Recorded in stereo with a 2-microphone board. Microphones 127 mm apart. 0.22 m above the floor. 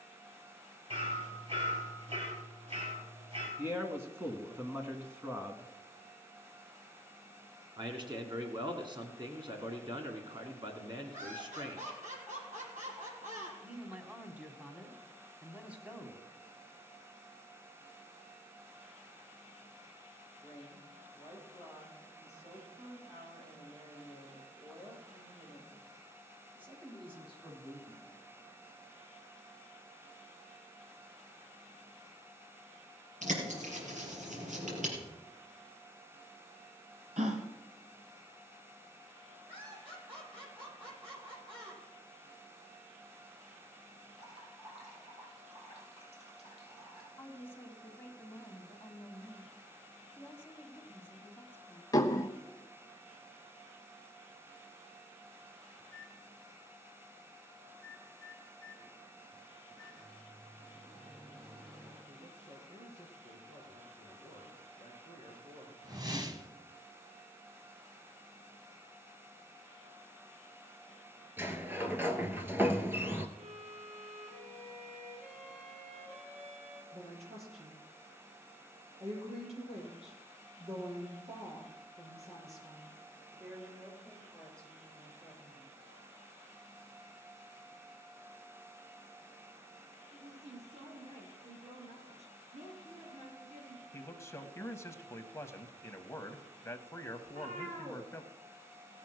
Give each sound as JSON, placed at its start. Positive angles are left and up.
{"t": 0.9, "sound": "hammering", "side_deg": -55, "distance_m": 5.0}
{"t": 3.6, "sound": "a man speaking", "side_deg": -20, "distance_m": 1.7}
{"t": 7.8, "sound": "a man speaking", "side_deg": -40, "distance_m": 2.0}
{"t": 11.1, "sound": "laughter", "side_deg": -80, "distance_m": 5.5}
{"t": 13.6, "sound": "a man speaking", "side_deg": -10, "distance_m": 1.9}
{"t": 20.4, "sound": "a woman speaking", "side_deg": -55, "distance_m": 8.0}
{"t": 26.6, "sound": "a man speaking", "side_deg": -40, "distance_m": 9.0}
{"t": 33.2, "sound": "a bird", "side_deg": -75, "distance_m": 4.5}
{"t": 37.2, "sound": "a gasp", "side_deg": -70, "distance_m": 2.0}
{"t": 39.5, "sound": "laughter", "side_deg": -45, "distance_m": 9.5}
{"t": 44.1, "sound": "dripping", "side_deg": -50, "distance_m": 5.5}
{"t": 47.2, "sound": "a woman speaking", "side_deg": 15, "distance_m": 1.6}
{"t": 51.9, "sound": "dishes clattering", "side_deg": 30, "distance_m": 1.1}
{"t": 55.8, "sound": "a microwave", "side_deg": -20, "distance_m": 6.5}
{"t": 62.1, "sound": "a man speaking", "side_deg": -55, "distance_m": 3.5}
{"t": 65.8, "sound": "a whoosh", "side_deg": -35, "distance_m": 1.4}
{"t": 71.4, "sound": "a sliding door", "side_deg": -15, "distance_m": 1.1}
{"t": 73.4, "sound": "a violin", "side_deg": -75, "distance_m": 3.0}
{"t": 76.9, "sound": "a woman speaking", "side_deg": -55, "distance_m": 5.5}
{"t": 83.3, "sound": "a woman speaking", "side_deg": -20, "distance_m": 4.0}
{"t": 90.1, "sound": "a woman speaking", "side_deg": -60, "distance_m": 4.5}
{"t": 93.9, "sound": "a man speaking", "side_deg": 20, "distance_m": 1.0}
{"t": 97.2, "sound": "a cat meowing", "side_deg": -60, "distance_m": 7.5}